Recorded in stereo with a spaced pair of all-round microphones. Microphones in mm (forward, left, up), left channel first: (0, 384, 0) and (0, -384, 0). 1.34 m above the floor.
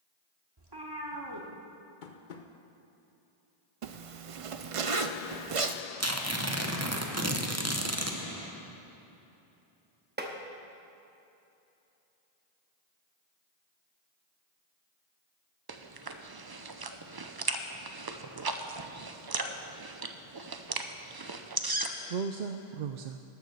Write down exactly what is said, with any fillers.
Rosa, Rosa,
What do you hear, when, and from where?
0.6 s a cat meowing: 30° right (ahead or behind), 1.2 m
2.0 s tapping: 85° left, 1.0 m
3.8 s a zipper: 50° right (ahead or behind), 0.5 m
6.0 s tearing paper: 20° right (ahead or behind), 0.9 m
10.2 s tapping: 15° right (ahead or behind), 0.9 m
15.7 s chewing: 35° right (ahead or behind), 0.5 m
22.1 s a woman speaking: 70° right (ahead or behind), 0.6 m